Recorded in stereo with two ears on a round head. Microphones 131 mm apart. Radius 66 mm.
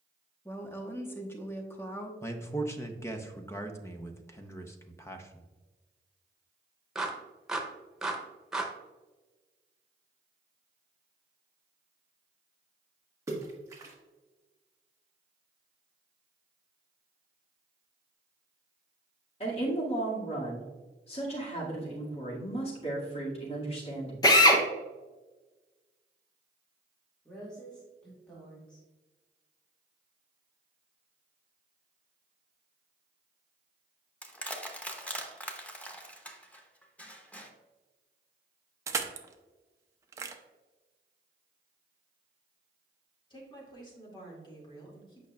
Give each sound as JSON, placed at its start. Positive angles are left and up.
{"t": 0.5, "sound": "a woman speaking", "side_deg": 15, "distance_m": 0.8}
{"t": 2.2, "sound": "a man speaking", "side_deg": 20, "distance_m": 0.6}
{"t": 7.0, "sound": "a clap", "side_deg": -5, "distance_m": 0.7}
{"t": 13.3, "sound": "a splash", "side_deg": -20, "distance_m": 1.4}
{"t": 19.4, "sound": "a woman speaking", "side_deg": 40, "distance_m": 2.0}
{"t": 24.2, "sound": "a drill", "side_deg": 25, "distance_m": 1.0}
{"t": 27.2, "sound": "a woman speaking", "side_deg": 5, "distance_m": 1.9}
{"t": 34.2, "sound": "crushing", "side_deg": 10, "distance_m": 0.7}
{"t": 38.9, "sound": "crushing", "side_deg": -20, "distance_m": 0.6}
{"t": 43.3, "sound": "a woman speaking", "side_deg": 30, "distance_m": 2.0}